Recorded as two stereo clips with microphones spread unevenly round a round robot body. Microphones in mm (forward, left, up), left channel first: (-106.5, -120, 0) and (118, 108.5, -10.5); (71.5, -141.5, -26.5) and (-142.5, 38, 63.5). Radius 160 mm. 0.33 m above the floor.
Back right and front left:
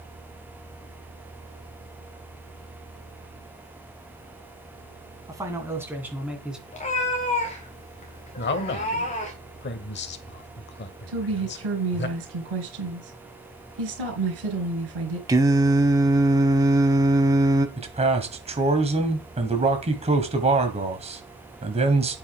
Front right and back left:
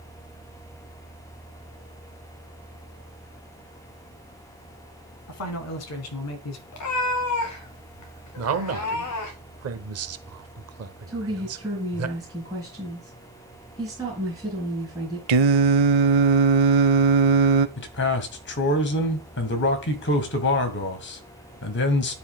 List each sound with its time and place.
5.3 s a man speaking: 30° right, 2 m; by 6.6 s 40° right, 3 m
6.7 s a cat meowing: 65° right, 4 m
8.4 s a man speaking: straight behind, 1.2 m
11.1 s a woman speaking: 55° left, 4.5 m
15.3 s singing: 125° left, 0.7 m
17.8 s a man speaking: 20° right, 1.9 m